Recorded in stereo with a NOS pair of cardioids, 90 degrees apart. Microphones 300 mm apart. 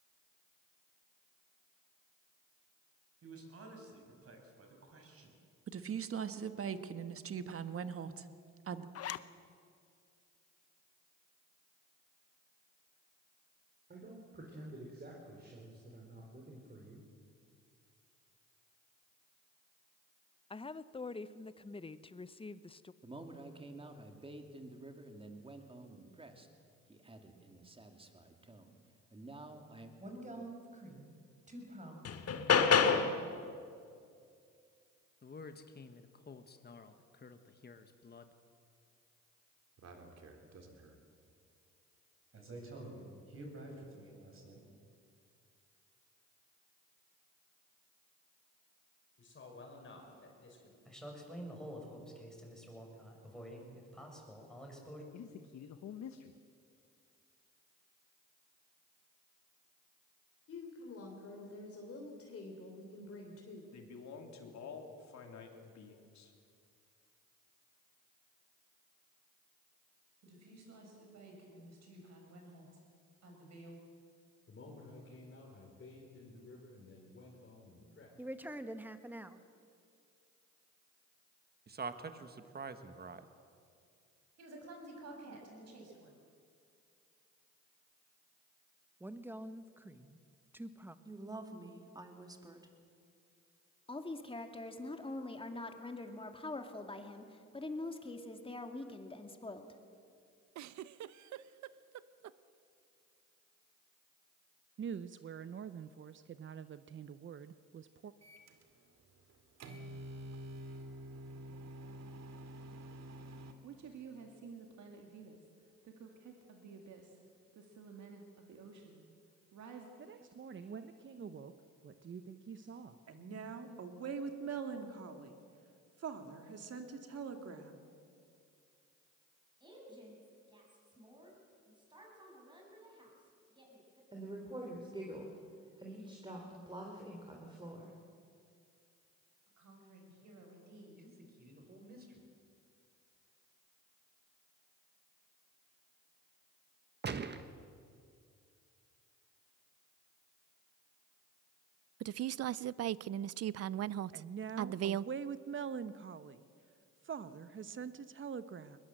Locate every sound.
3.2 s a man speaking: 50° right, 6 m
5.7 s a woman speaking: 45° right, 1.4 m
8.9 s a zipper: 50° left, 0.8 m
13.9 s a man speaking: 30° right, 4.5 m
20.5 s a woman speaking: 20° left, 0.9 m
23.0 s a man speaking: 20° right, 3 m
30.0 s a woman speaking: 25° right, 5.5 m
32.0 s hammering: 55° left, 1.8 m
35.2 s a man speaking: 35° left, 1.4 m
39.8 s a man speaking: 60° right, 4 m
42.3 s a man speaking: 45° right, 8 m
49.2 s a man speaking: 40° left, 5.5 m
50.9 s a man speaking: straight ahead, 6.5 m
55.1 s a man speaking: 65° left, 1.2 m
60.5 s a woman speaking: 50° left, 3.5 m
63.7 s a man speaking: 65° left, 3.5 m
70.2 s a woman speaking: 60° right, 8 m
74.5 s a man speaking: 40° left, 4.5 m
78.2 s a woman speaking: 5° right, 1.5 m
81.7 s a man speaking: 35° right, 1.5 m
84.4 s a woman speaking: 60° right, 7 m
89.0 s a woman speaking: 5° right, 1.3 m
91.0 s a woman speaking: 15° right, 3 m
93.9 s a woman speaking: 15° left, 2.5 m
100.5 s a giggle: 70° right, 0.7 m
104.8 s a woman speaking: 40° right, 0.7 m
108.2 s a microwave: 60° right, 2.5 m
113.6 s a woman speaking: 70° right, 2.5 m
120.0 s a woman speaking: 40° right, 1.0 m
123.1 s a woman speaking: 55° right, 2.5 m
129.6 s a woman speaking: 15° right, 7 m
134.1 s a woman speaking: 15° right, 3.5 m
139.5 s a woman speaking: 70° right, 7 m
141.0 s a man speaking: 30° right, 6 m
147.0 s a gunshot: 35° right, 1.4 m
152.0 s a woman speaking: 60° right, 0.6 m
154.1 s a woman speaking: 40° right, 1.0 m